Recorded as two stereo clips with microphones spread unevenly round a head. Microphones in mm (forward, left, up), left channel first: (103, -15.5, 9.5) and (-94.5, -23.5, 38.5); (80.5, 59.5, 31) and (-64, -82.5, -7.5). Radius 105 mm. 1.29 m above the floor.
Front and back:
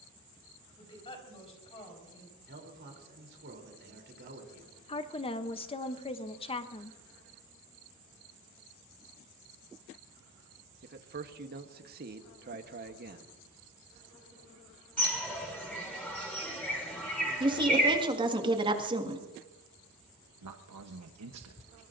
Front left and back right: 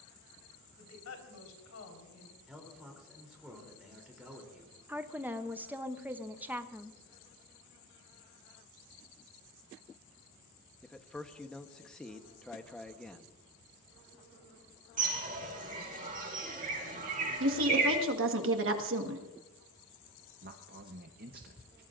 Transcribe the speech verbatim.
Tell the fox and squirrel that they are to go with you. Hardquanonne was still in prison at Chatham. If at first you don't succeed, try, try again. You see, if Rachel doesn't give it up soon. Not pausing an instant.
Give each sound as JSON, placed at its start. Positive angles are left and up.
{"t": 0.8, "sound": "a woman speaking", "azimuth_deg": 65, "distance_m": 4.5}
{"t": 2.5, "sound": "a man speaking", "azimuth_deg": 140, "distance_m": 3.5}
{"t": 4.9, "sound": "a woman speaking", "azimuth_deg": -55, "distance_m": 0.8}
{"t": 10.8, "sound": "a man speaking", "azimuth_deg": 135, "distance_m": 1.0}
{"t": 15.0, "sound": "a bird", "azimuth_deg": -80, "distance_m": 4.5}
{"t": 17.4, "sound": "a woman speaking", "azimuth_deg": -110, "distance_m": 1.7}
{"t": 20.4, "sound": "a man speaking", "azimuth_deg": 180, "distance_m": 1.0}